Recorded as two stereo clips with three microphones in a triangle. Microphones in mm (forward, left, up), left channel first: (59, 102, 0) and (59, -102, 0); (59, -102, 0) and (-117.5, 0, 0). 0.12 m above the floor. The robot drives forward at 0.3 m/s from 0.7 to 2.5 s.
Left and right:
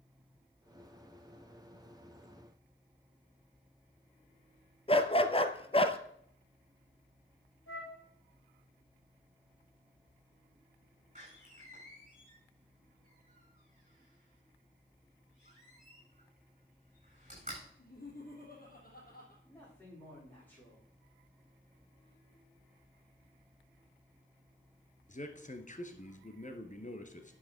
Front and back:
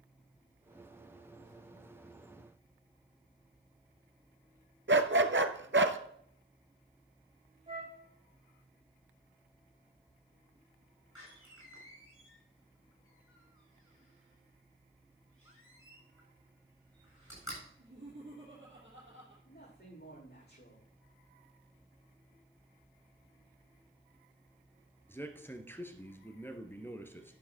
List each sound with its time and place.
4.9 s a dog barking: 145° left, 0.8 m
7.7 s a flute: 85° left, 4 m
11.2 s a door slam: 30° right, 8 m
17.8 s laughter: 120° left, 3 m
19.4 s a man speaking: 10° left, 8.5 m
25.1 s a man speaking: 45° left, 1.6 m